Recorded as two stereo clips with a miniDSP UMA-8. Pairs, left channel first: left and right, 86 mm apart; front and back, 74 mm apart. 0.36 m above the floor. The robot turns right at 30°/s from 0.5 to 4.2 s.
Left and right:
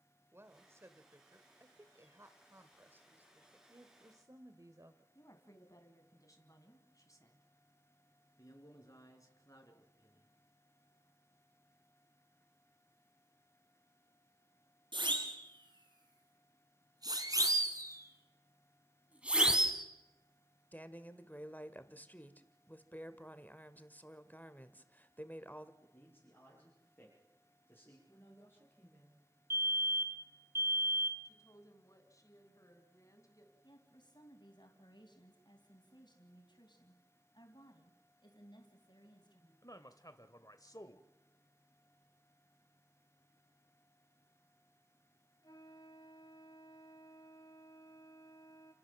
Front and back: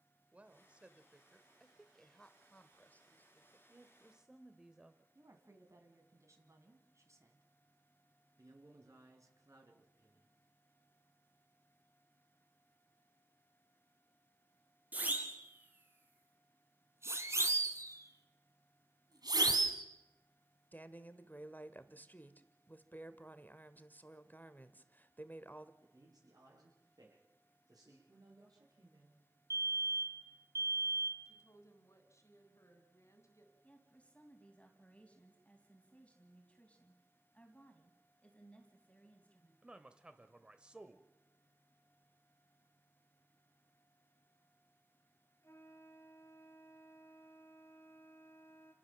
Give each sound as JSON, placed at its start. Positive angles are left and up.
{"t": 0.3, "sound": "a woman speaking", "azimuth_deg": -125, "distance_m": 1.7}
{"t": 3.7, "sound": "a woman speaking", "azimuth_deg": -115, "distance_m": 1.2}
{"t": 5.2, "sound": "a woman speaking", "azimuth_deg": 140, "distance_m": 2.5}
{"t": 8.4, "sound": "a man speaking", "azimuth_deg": 140, "distance_m": 4.5}
{"t": 14.9, "sound": "a siren", "azimuth_deg": -110, "distance_m": 4.0}
{"t": 20.7, "sound": "a woman speaking", "azimuth_deg": 35, "distance_m": 1.4}
{"t": 25.8, "sound": "a man speaking", "azimuth_deg": 155, "distance_m": 10.0}
{"t": 28.1, "sound": "a woman speaking", "azimuth_deg": 155, "distance_m": 6.0}
{"t": 29.5, "sound": "a fire alarm", "azimuth_deg": -145, "distance_m": 3.5}
{"t": 31.2, "sound": "a woman speaking", "azimuth_deg": 40, "distance_m": 3.5}
{"t": 33.6, "sound": "a woman speaking", "azimuth_deg": 70, "distance_m": 3.0}
{"t": 39.6, "sound": "a man speaking", "azimuth_deg": 110, "distance_m": 1.1}
{"t": 45.4, "sound": "a flute", "azimuth_deg": 50, "distance_m": 2.0}